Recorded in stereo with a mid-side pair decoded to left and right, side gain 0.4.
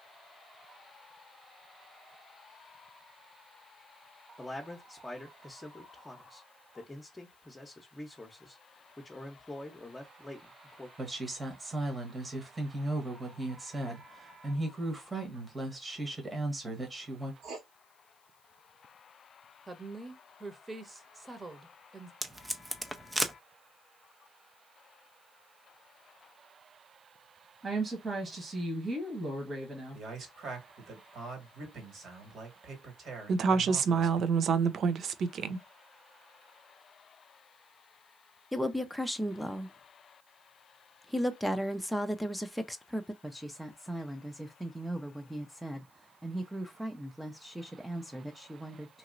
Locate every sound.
4.4 s a man speaking: 15° left, 0.9 m
11.0 s a woman speaking: 25° right, 1.2 m
17.4 s writing: 70° right, 1.4 m
19.7 s a woman speaking: 30° right, 1.2 m
22.2 s tape being pulled: 15° right, 0.6 m
27.6 s a woman speaking: 35° right, 1.4 m
29.9 s a man speaking: 65° right, 1.9 m
33.3 s a woman speaking: 65° right, 0.5 m
38.5 s a woman speaking: straight ahead, 0.6 m
43.2 s a woman speaking: 5° right, 0.7 m